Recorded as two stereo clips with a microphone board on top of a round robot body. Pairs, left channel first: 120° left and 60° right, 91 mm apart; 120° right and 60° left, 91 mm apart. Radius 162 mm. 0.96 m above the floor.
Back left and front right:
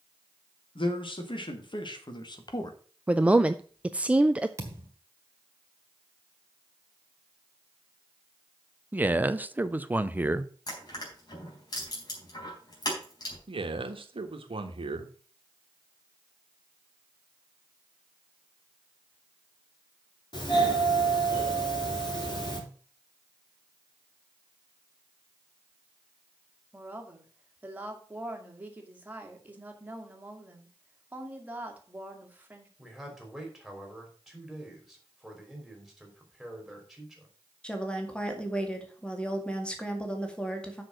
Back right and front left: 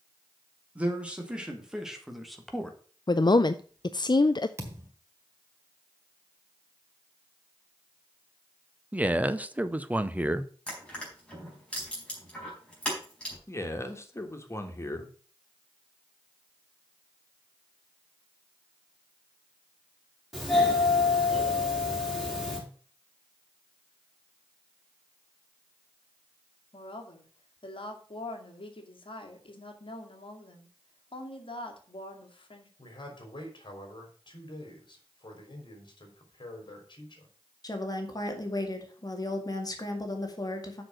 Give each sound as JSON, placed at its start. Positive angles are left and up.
{"t": 0.8, "sound": "a man speaking", "azimuth_deg": 135, "distance_m": 2.5}
{"t": 3.1, "sound": "a woman speaking", "azimuth_deg": -135, "distance_m": 0.6}
{"t": 4.6, "sound": "a thud", "azimuth_deg": 0, "distance_m": 1.3}
{"t": 8.9, "sound": "a man speaking", "azimuth_deg": 0, "distance_m": 0.9}
{"t": 10.7, "sound": "crushing", "azimuth_deg": 165, "distance_m": 4.5}
{"t": 13.5, "sound": "a man speaking", "azimuth_deg": -60, "distance_m": 1.5}
{"t": 20.3, "sound": "a doorbell", "azimuth_deg": 150, "distance_m": 5.5}
{"t": 26.7, "sound": "a woman speaking", "azimuth_deg": -135, "distance_m": 2.0}
{"t": 32.8, "sound": "a man speaking", "azimuth_deg": -150, "distance_m": 3.5}
{"t": 37.6, "sound": "a woman speaking", "azimuth_deg": -160, "distance_m": 2.0}